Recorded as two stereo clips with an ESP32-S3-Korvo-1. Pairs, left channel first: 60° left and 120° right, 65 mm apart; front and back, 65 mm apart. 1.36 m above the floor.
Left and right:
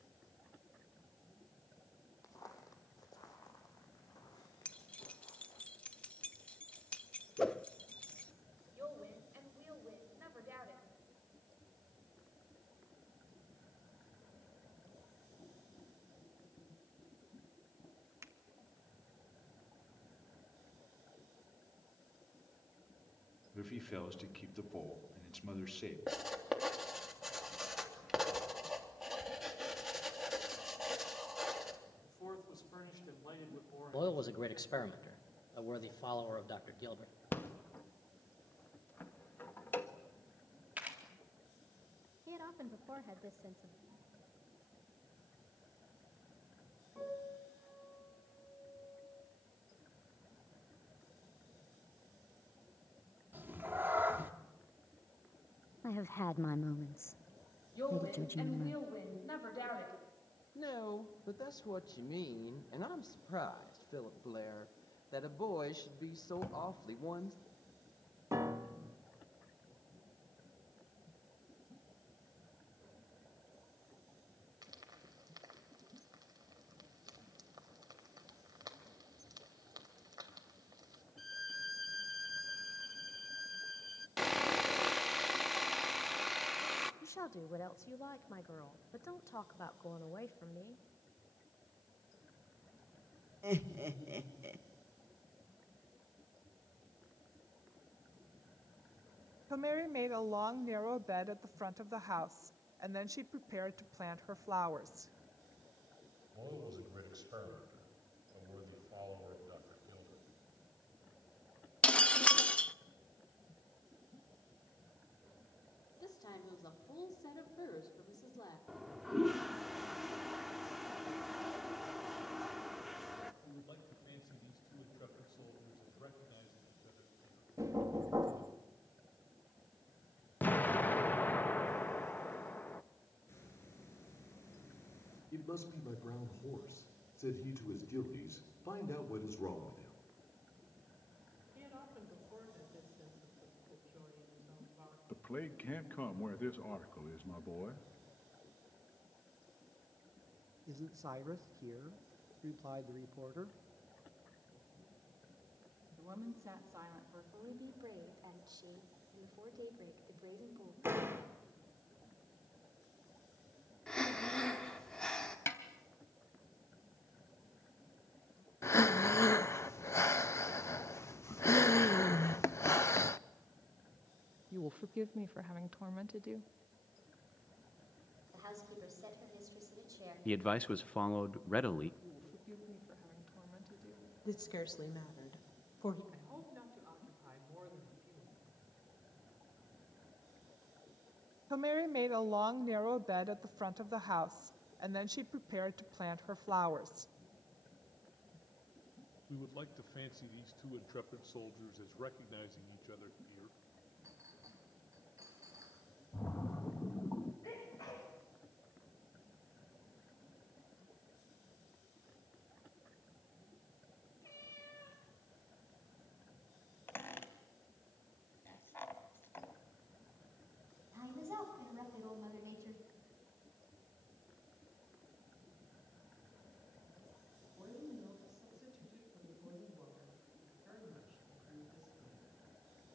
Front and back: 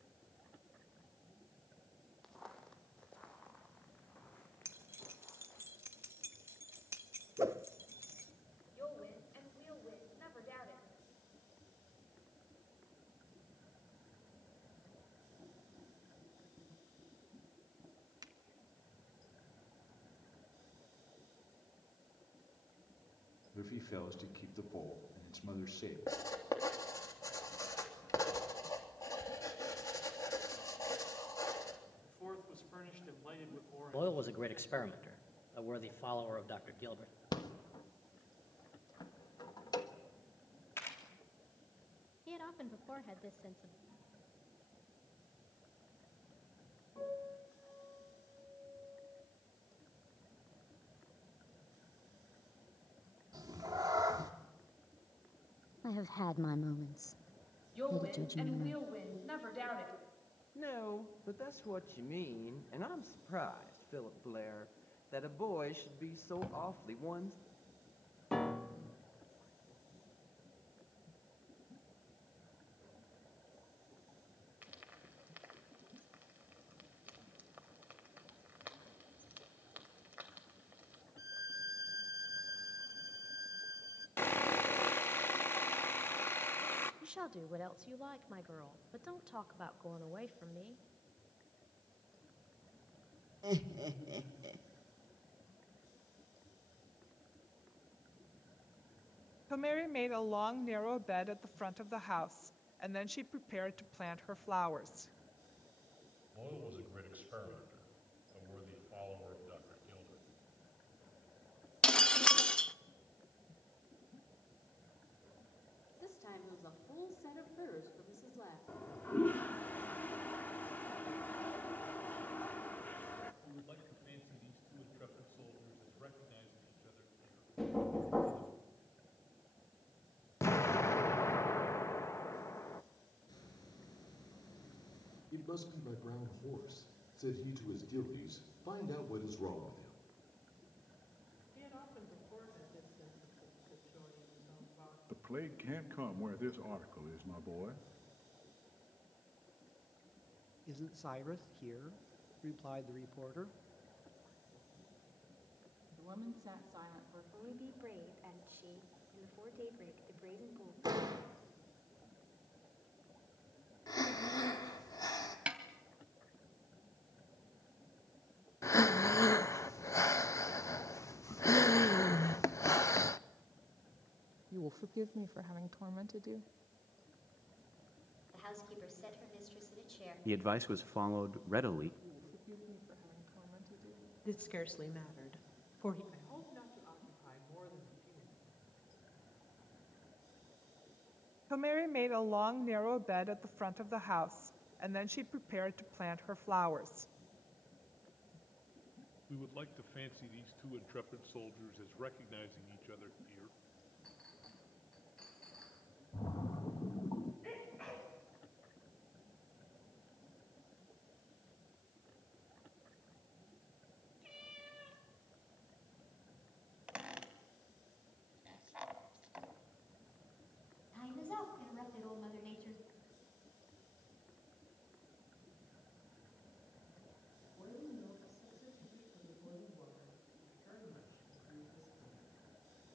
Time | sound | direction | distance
2.2 | footsteps | 80° left | 2.5 m
4.7 | keys jangling | 130° left | 1.2 m
7.4 | a whoosh | 140° left | 0.6 m
8.8 | a woman speaking | 60° right | 6 m
15.4 | tapping | 90° left | 4 m
18.2 | a finger snap | 165° right | 1.7 m
23.5 | a man speaking | 25° right | 3 m
26.1 | writing | 35° right | 3.5 m
32.0 | a man speaking | 70° left | 5 m
33.9 | a man speaking | 50° left | 1.7 m
37.3 | a rattle | straight ahead | 1.5 m
40.8 | a camera shutter | 55° right | 4 m
42.3 | a woman speaking | 80° right | 1.4 m
43.9 | a toilet flushing | 80° right | 9.5 m
47.0 | a piano | 35° right | 8.5 m
53.3 | a cat meowing | 175° right | 1.5 m
55.8 | a woman speaking | 15° left | 0.5 m
57.8 | a woman speaking | 85° left | 8.5 m
60.5 | a woman speaking | 55° left | 1.3 m
66.3 | a drawer | 110° left | 4 m
68.3 | a piano | 80° right | 1.5 m
74.6 | frying | 115° right | 3.5 m
81.2 | a violin | 150° left | 0.6 m
84.2 | sawing | 30° right | 0.9 m
87.0 | a woman speaking | 105° left | 1.3 m
93.4 | laughter | 170° right | 1.9 m
99.5 | a woman speaking | 90° right | 0.6 m
106.3 | a man speaking | 110° right | 6 m
111.8 | breaking glass | 40° left | 0.7 m
116.0 | a woman speaking | 45° left | 3.5 m
118.7 | a toilet flushing | 35° right | 1.0 m
123.4 | a man speaking | 60° left | 6 m
127.6 | knocking | 85° right | 1.5 m
130.4 | an explosion | 10° left | 0.7 m
133.3 | a hiss | 10° left | 7.5 m
135.3 | a man speaking | 15° left | 3.5 m
141.6 | a woman speaking | 60° right | 6 m
145.1 | a man speaking | 125° left | 2.0 m
150.7 | a man speaking | 90° right | 1.3 m
156.0 | a woman speaking | 160° right | 3 m
157.3 | a woman speaking | 120° right | 3.5 m
160.8 | a door slam | 175° right | 3 m
163.9 | breathing | 20° right | 2.5 m
165.5 | a snare drum | 105° left | 2.5 m
168.6 | breathing | 25° left | 0.5 m
174.5 | a woman speaking | 170° left | 0.7 m
178.3 | a woman speaking | 85° right | 7 m
180.2 | a man speaking | 130° left | 0.7 m
182.0 | a woman speaking | 145° left | 3.5 m
184.2 | a woman speaking | 70° left | 2 m
186.1 | a man speaking | 60° right | 5 m
191.5 | a woman speaking | 125° right | 0.7 m
199.3 | a man speaking | 60° left | 1.2 m
204.0 | a clink | 80° right | 6.5 m
206.1 | a splash | 5° left | 1.3 m
207.4 | a sneeze | 75° left | 8.5 m
214.2 | a cat meowing | 100° left | 4 m
216.9 | a squeak | 110° left | 1.9 m
220.9 | a woman speaking | 70° right | 9.5 m
227.6 | a woman speaking | 40° right | 9 m